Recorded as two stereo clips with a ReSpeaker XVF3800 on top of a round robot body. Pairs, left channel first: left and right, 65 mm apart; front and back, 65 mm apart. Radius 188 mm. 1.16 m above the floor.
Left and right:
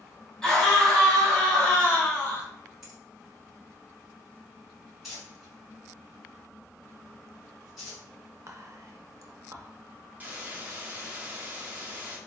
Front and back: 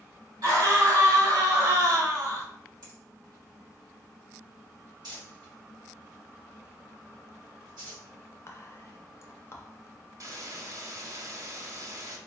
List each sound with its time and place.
0.4 s a scream: 165° left, 1.8 m; by 2.5 s 140° left, 0.9 m
2.8 s a finger snap: 175° right, 1.2 m
5.0 s crumpling: straight behind, 1.6 m
8.5 s whispering: 50° right, 0.7 m
10.2 s a hiss: 155° right, 0.8 m